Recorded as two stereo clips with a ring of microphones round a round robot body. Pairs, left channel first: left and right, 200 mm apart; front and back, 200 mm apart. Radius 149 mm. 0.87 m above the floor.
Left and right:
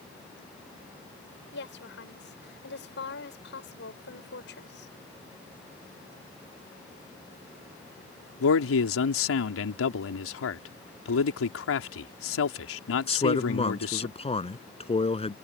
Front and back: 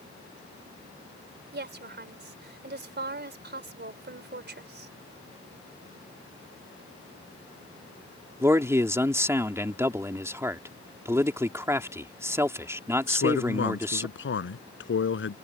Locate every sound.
1.5 s a woman speaking: 140° left
8.4 s a man speaking: 100° left
13.1 s a man speaking: 30° left